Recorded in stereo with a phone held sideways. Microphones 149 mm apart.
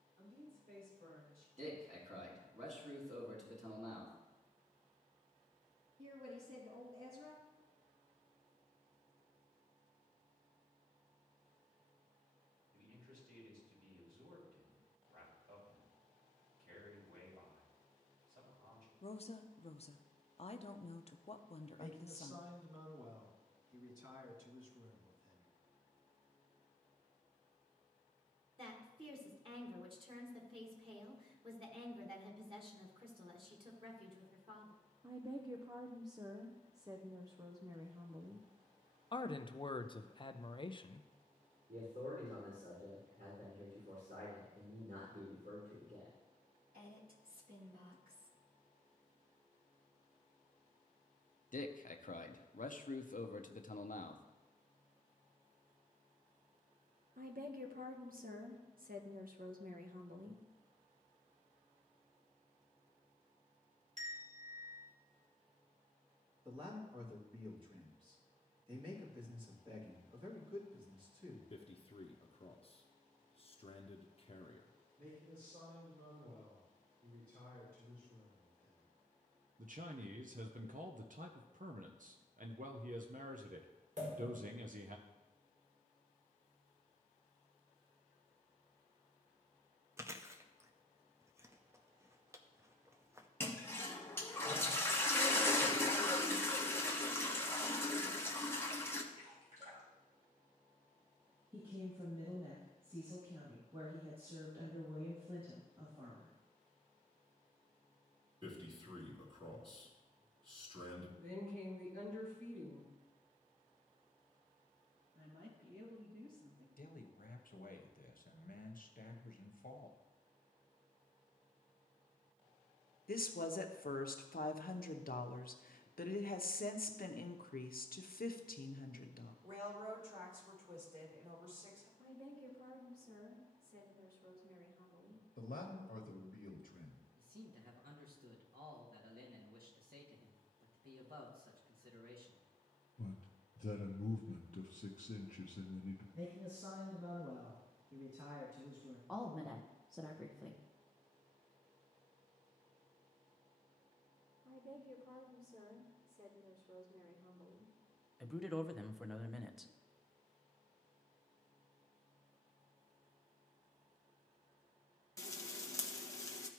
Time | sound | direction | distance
0.2 | a woman speaking | 85° right | 4 m
1.6 | a man speaking | 50° right (ahead or behind) | 1.8 m
6.0 | a woman speaking | 50° right (ahead or behind) | 3 m
12.7 | a man speaking | 85° right | 4.5 m
19.0 | a woman speaking | 45° left (ahead or behind) | 0.6 m
21.8 | a man speaking | 30° right (ahead or behind) | 2.5 m
28.6 | a woman speaking | 35° right (ahead or behind) | 1.6 m
35.0 | a woman speaking | 25° right (ahead or behind) | 0.6 m
39.1 | a man speaking | 35° left (ahead or behind) | 0.5 m
41.7 | a man speaking | 85° right | 4 m
46.7 | a woman speaking | 80° right | 2.5 m
51.5 | a man speaking | 60° left (ahead or behind) | 0.6 m
57.2 | a woman speaking | 75° right (ahead or behind) | 1.1 m
64.0 | a bell | 50° right (ahead or behind) | 1.7 m
66.5 | a man speaking | 35° right (ahead or behind) | 2.5 m
71.5 | a man speaking | 40° left (ahead or behind) | 0.6 m
75.0 | a man speaking | 85° right | 4 m
79.6 | a man speaking | 60° right (ahead or behind) | 0.6 m
84.0 | a pop | 55° right (ahead or behind) | 1.8 m
90.0 | chewing | 20° right (ahead or behind) | 0.6 m
93.4 | a toilet flushing | 15° left (ahead or behind) | 0.9 m
99.1 | dripping | 50° right (ahead or behind) | 4.5 m
101.5 | a woman speaking | 40° right (ahead or behind) | 2.5 m
108.4 | a man speaking | 35° right (ahead or behind) | 3 m
111.2 | a woman speaking | 85° right | 4 m
115.2 | a woman speaking | 85° right | 2 m
116.8 | a man speaking | 70° left (ahead or behind) | 1.0 m
123.1 | a woman speaking | 80° left | 0.8 m
129.4 | a woman speaking | 55° right (ahead or behind) | 3.5 m
132.0 | a woman speaking | 75° right (ahead or behind) | 3 m
135.4 | a man speaking | 80° left | 1.1 m
137.2 | a man speaking | 85° right | 1.9 m
143.0 | a man speaking | 60° left (ahead or behind) | 0.7 m
146.1 | a man speaking | 30° right (ahead or behind) | 2.5 m
149.1 | a woman speaking | centre (ahead or behind) | 0.8 m
154.4 | a woman speaking | 65° right (ahead or behind) | 3 m
158.2 | a man speaking | centre (ahead or behind) | 0.7 m
165.2 | frying | 20° left (ahead or behind) | 0.8 m